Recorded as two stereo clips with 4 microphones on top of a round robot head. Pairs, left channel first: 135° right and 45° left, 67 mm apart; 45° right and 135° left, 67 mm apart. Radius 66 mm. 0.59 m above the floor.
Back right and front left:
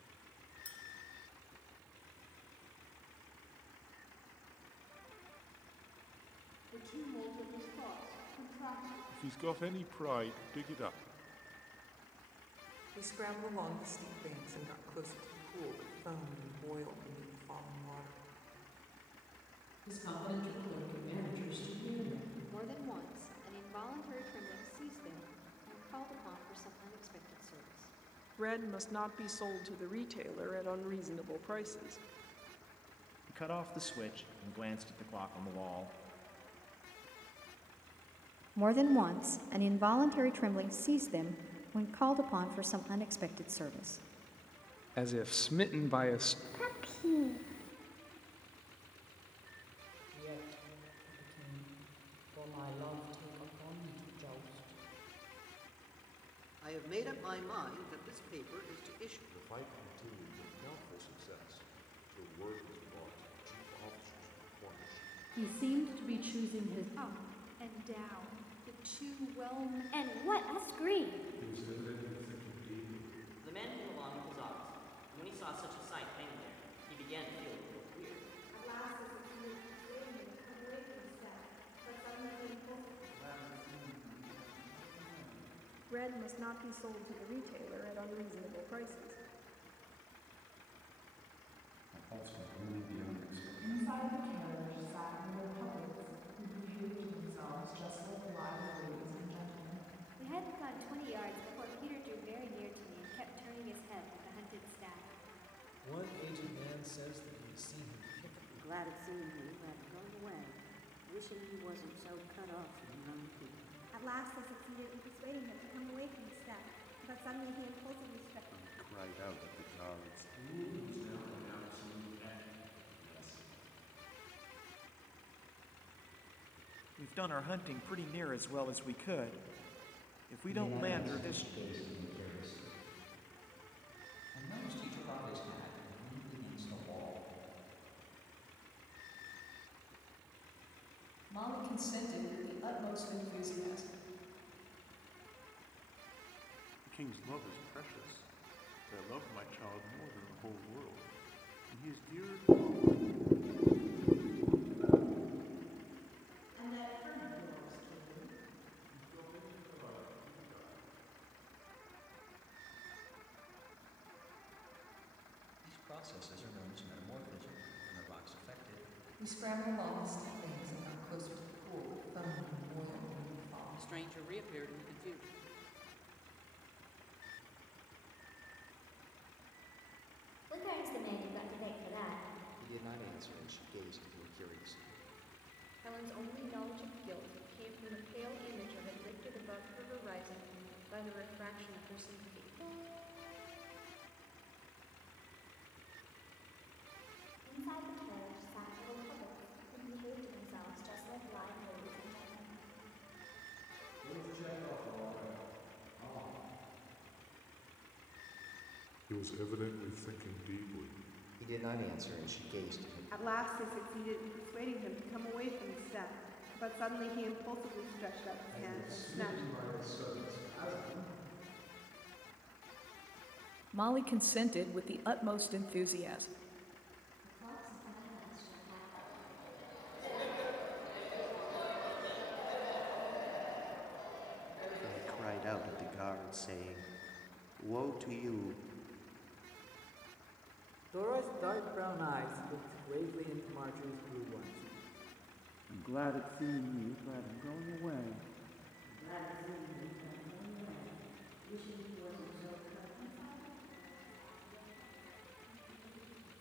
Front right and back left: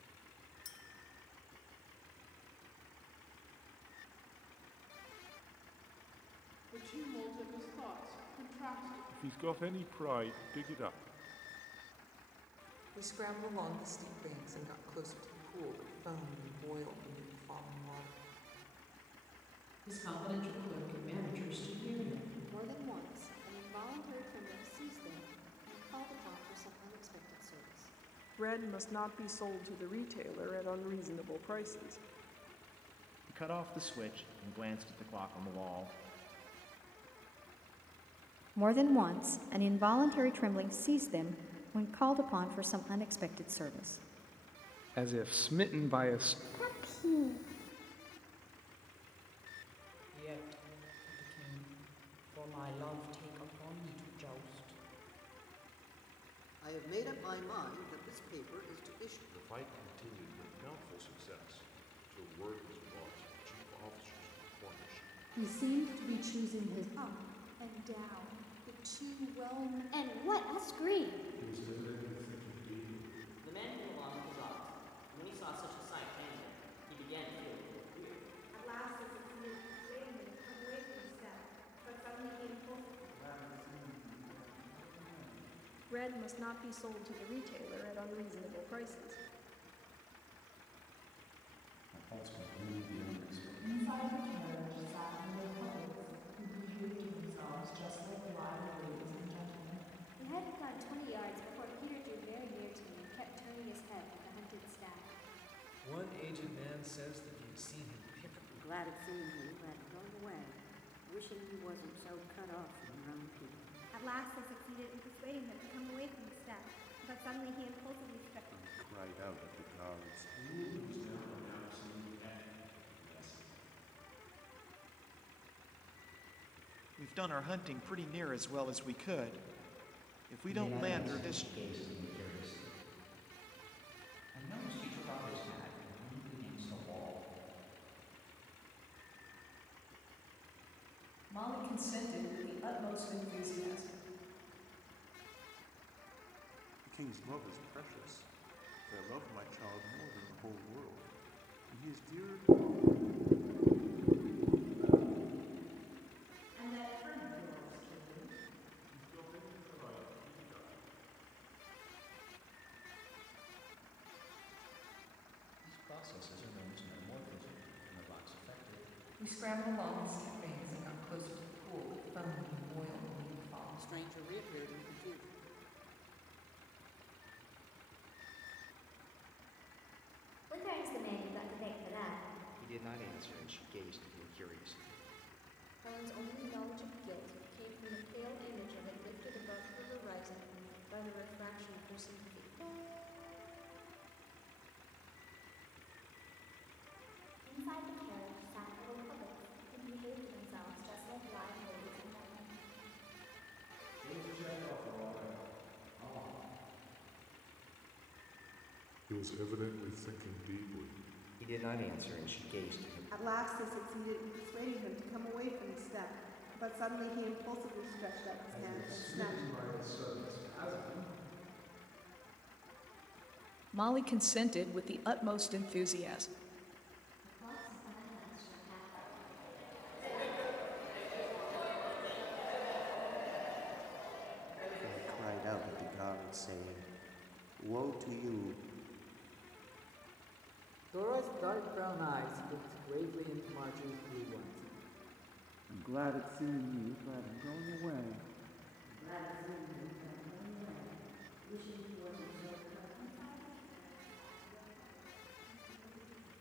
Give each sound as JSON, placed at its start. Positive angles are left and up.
{"t": 0.7, "sound": "a clink", "azimuth_deg": -65, "distance_m": 1.5}
{"t": 6.7, "sound": "a woman speaking", "azimuth_deg": -135, "distance_m": 1.9}
{"t": 9.1, "sound": "a man speaking", "azimuth_deg": 140, "distance_m": 0.6}
{"t": 12.9, "sound": "a woman speaking", "azimuth_deg": 100, "distance_m": 1.7}
{"t": 19.9, "sound": "a woman speaking", "azimuth_deg": -135, "distance_m": 6.0}
{"t": 22.5, "sound": "a woman speaking", "azimuth_deg": 150, "distance_m": 1.7}
{"t": 28.4, "sound": "a woman speaking", "azimuth_deg": -35, "distance_m": 0.8}
{"t": 33.3, "sound": "a man speaking", "azimuth_deg": 160, "distance_m": 0.8}
{"t": 38.6, "sound": "a woman speaking", "azimuth_deg": 90, "distance_m": 0.8}
{"t": 45.0, "sound": "a man speaking", "azimuth_deg": 165, "distance_m": 0.6}
{"t": 46.5, "sound": "a child speaking", "azimuth_deg": -60, "distance_m": 0.5}
{"t": 50.1, "sound": "a woman speaking", "azimuth_deg": 50, "distance_m": 2.0}
{"t": 56.6, "sound": "a man speaking", "azimuth_deg": -30, "distance_m": 1.5}
{"t": 59.3, "sound": "a man speaking", "azimuth_deg": -130, "distance_m": 2.0}
{"t": 65.4, "sound": "a woman speaking", "azimuth_deg": 110, "distance_m": 1.1}
{"t": 67.0, "sound": "a woman speaking", "azimuth_deg": 120, "distance_m": 1.6}
{"t": 69.9, "sound": "a woman speaking", "azimuth_deg": -70, "distance_m": 1.4}
{"t": 71.4, "sound": "a man speaking", "azimuth_deg": -65, "distance_m": 7.0}
{"t": 73.4, "sound": "a man speaking", "azimuth_deg": -55, "distance_m": 2.5}
{"t": 78.5, "sound": "a woman speaking", "azimuth_deg": -125, "distance_m": 3.0}
{"t": 83.0, "sound": "a woman speaking", "azimuth_deg": -10, "distance_m": 5.0}
{"t": 85.9, "sound": "a woman speaking", "azimuth_deg": 45, "distance_m": 1.2}
{"t": 91.9, "sound": "a man speaking", "azimuth_deg": -10, "distance_m": 5.0}
{"t": 93.6, "sound": "a woman speaking", "azimuth_deg": 110, "distance_m": 6.0}
{"t": 100.2, "sound": "a woman speaking", "azimuth_deg": -15, "distance_m": 2.0}
{"t": 105.8, "sound": "a man speaking", "azimuth_deg": -130, "distance_m": 2.0}
{"t": 108.5, "sound": "a woman speaking", "azimuth_deg": 10, "distance_m": 1.6}
{"t": 113.9, "sound": "a woman speaking", "azimuth_deg": 75, "distance_m": 1.3}
{"t": 118.5, "sound": "a man speaking", "azimuth_deg": 175, "distance_m": 1.1}
{"t": 120.3, "sound": "a man speaking", "azimuth_deg": -80, "distance_m": 7.0}
{"t": 127.0, "sound": "a man speaking", "azimuth_deg": -160, "distance_m": 0.7}
{"t": 130.5, "sound": "a man speaking", "azimuth_deg": -130, "distance_m": 3.0}
{"t": 134.3, "sound": "a man speaking", "azimuth_deg": -115, "distance_m": 5.0}
{"t": 141.3, "sound": "a woman speaking", "azimuth_deg": -105, "distance_m": 4.0}
{"t": 146.9, "sound": "a man speaking", "azimuth_deg": 165, "distance_m": 1.3}
{"t": 152.5, "sound": "tapping", "azimuth_deg": 125, "distance_m": 0.7}
{"t": 156.6, "sound": "a woman speaking", "azimuth_deg": -165, "distance_m": 7.5}
{"t": 158.8, "sound": "a man speaking", "azimuth_deg": 45, "distance_m": 6.0}
{"t": 165.6, "sound": "a man speaking", "azimuth_deg": -40, "distance_m": 3.0}
{"t": 169.2, "sound": "a woman speaking", "azimuth_deg": 65, "distance_m": 4.5}
{"t": 173.8, "sound": "a man speaking", "azimuth_deg": -55, "distance_m": 1.5}
{"t": 180.5, "sound": "a woman speaking", "azimuth_deg": -100, "distance_m": 3.0}
{"t": 182.6, "sound": "a man speaking", "azimuth_deg": 60, "distance_m": 1.7}
{"t": 185.8, "sound": "a woman speaking", "azimuth_deg": -25, "distance_m": 2.0}
{"t": 192.6, "sound": "a guitar", "azimuth_deg": 65, "distance_m": 3.5}
{"t": 197.5, "sound": "a woman speaking", "azimuth_deg": -165, "distance_m": 3.5}
{"t": 204.0, "sound": "a man speaking", "azimuth_deg": -175, "distance_m": 7.0}
{"t": 209.1, "sound": "a man speaking", "azimuth_deg": 175, "distance_m": 1.4}
{"t": 211.4, "sound": "a man speaking", "azimuth_deg": 10, "distance_m": 2.0}
{"t": 213.1, "sound": "a woman speaking", "azimuth_deg": 160, "distance_m": 1.3}
{"t": 218.5, "sound": "a man speaking", "azimuth_deg": 85, "distance_m": 7.5}
{"t": 223.7, "sound": "a woman speaking", "azimuth_deg": 70, "distance_m": 0.8}
{"t": 227.2, "sound": "a woman speaking", "azimuth_deg": 5, "distance_m": 5.5}
{"t": 228.9, "sound": "laughter", "azimuth_deg": -105, "distance_m": 5.0}
{"t": 234.8, "sound": "a man speaking", "azimuth_deg": 150, "distance_m": 1.3}
{"t": 240.9, "sound": "a man speaking", "azimuth_deg": 100, "distance_m": 1.7}
{"t": 245.7, "sound": "a woman speaking", "azimuth_deg": 170, "distance_m": 0.9}
{"t": 248.8, "sound": "a woman speaking", "azimuth_deg": 175, "distance_m": 9.5}
{"t": 252.9, "sound": "a woman speaking", "azimuth_deg": -110, "distance_m": 9.5}